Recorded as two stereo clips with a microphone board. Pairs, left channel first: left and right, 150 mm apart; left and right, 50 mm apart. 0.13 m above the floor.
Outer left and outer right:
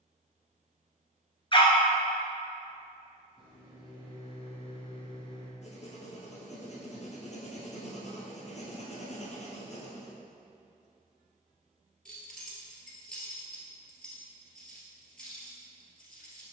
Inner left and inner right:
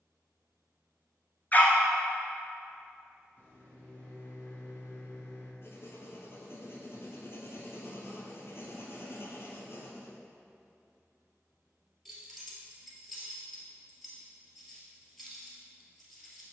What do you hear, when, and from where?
1.5 s a dog barking: 35° left (ahead or behind), 0.8 m
3.4 s a microwave: 40° left (ahead or behind), 1.7 m
5.6 s writing: 50° left (ahead or behind), 1.3 m
12.1 s keys jangling: 5° left (ahead or behind), 1.7 m